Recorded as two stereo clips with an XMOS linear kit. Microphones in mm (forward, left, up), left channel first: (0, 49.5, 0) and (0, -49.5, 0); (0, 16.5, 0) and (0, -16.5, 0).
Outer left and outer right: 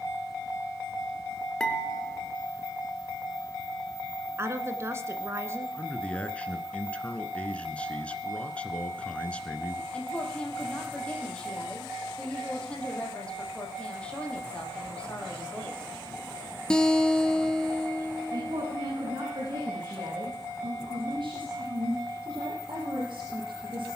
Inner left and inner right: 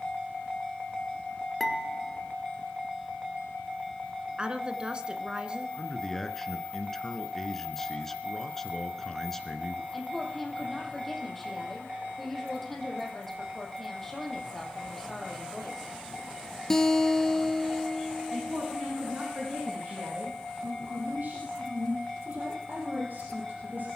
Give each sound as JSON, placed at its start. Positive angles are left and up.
{"t": 1.6, "sound": "dishes clattering", "side_deg": 10, "distance_m": 1.6}
{"t": 4.4, "sound": "a woman speaking", "side_deg": -30, "distance_m": 1.7}
{"t": 5.8, "sound": "a man speaking", "side_deg": 15, "distance_m": 1.6}
{"t": 9.9, "sound": "a woman speaking", "side_deg": 10, "distance_m": 4.5}
{"t": 16.7, "sound": "a guitar", "side_deg": 10, "distance_m": 1.0}
{"t": 18.3, "sound": "a woman speaking", "side_deg": -55, "distance_m": 7.0}
{"t": 20.6, "sound": "a woman speaking", "side_deg": -60, "distance_m": 5.5}